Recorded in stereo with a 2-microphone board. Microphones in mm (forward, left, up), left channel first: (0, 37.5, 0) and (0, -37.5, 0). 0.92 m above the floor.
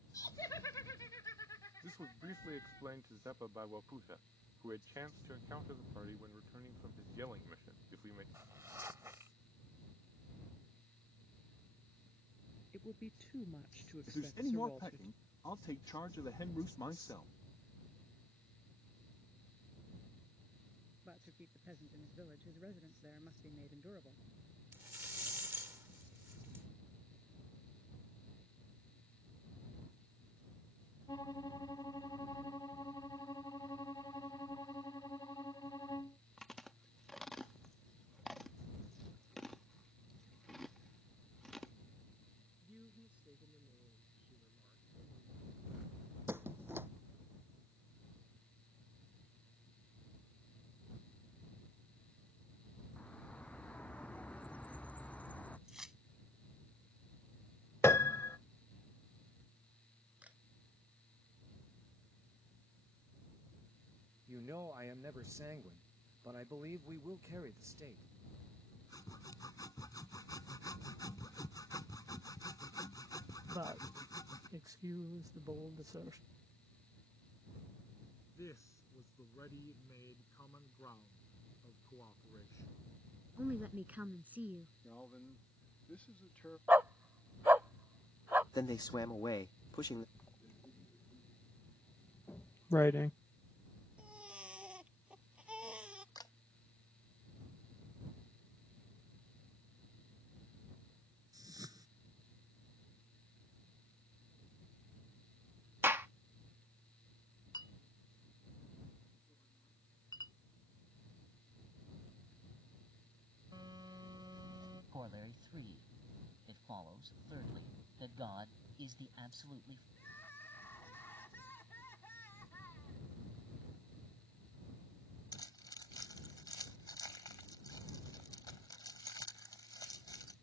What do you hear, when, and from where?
0.1 s laughter: 50° left (ahead or behind)
1.8 s a man speaking: 45° right (ahead or behind)
8.3 s a zipper: 40° right (ahead or behind)
12.7 s a woman speaking: 10° left (ahead or behind)
14.1 s a man speaking: 55° left (ahead or behind)
21.1 s a man speaking: 20° right (ahead or behind)
24.7 s a rattle: 30° right (ahead or behind)
31.1 s a violin: 65° left (ahead or behind)
36.4 s chewing: 5° left (ahead or behind)
42.6 s a woman speaking: 15° right (ahead or behind)
46.3 s a squeak: 30° right (ahead or behind)
53.0 s a bird: 20° left (ahead or behind)
55.7 s keys jangling: 10° right (ahead or behind)
57.8 s a piano: 35° left (ahead or behind)
60.2 s a camera shutter: 20° right (ahead or behind)
64.3 s a man speaking: 40° right (ahead or behind)
68.9 s sawing: 55° left (ahead or behind)
73.5 s a woman speaking: 50° right (ahead or behind)
78.3 s a man speaking: 45° left (ahead or behind)
83.4 s a woman speaking: 20° right (ahead or behind)
84.8 s a man speaking: 20° left (ahead or behind)
86.7 s a dog barking: 30° right (ahead or behind)
88.5 s a man speaking: 65° left (ahead or behind)
90.2 s writing: 35° left (ahead or behind)
94.0 s a baby crying: 15° right (ahead or behind)
96.2 s a camera shutter: 60° left (ahead or behind)
101.3 s a whoosh: 55° right (ahead or behind)
105.8 s a gunshot: 30° right (ahead or behind)
107.5 s a clink: 70° left (ahead or behind)
113.5 s a phone buzzing: 75° right (ahead or behind)
114.9 s a man speaking: 85° right
120.0 s crying: 30° left (ahead or behind)
125.3 s keys jangling: 60° left (ahead or behind)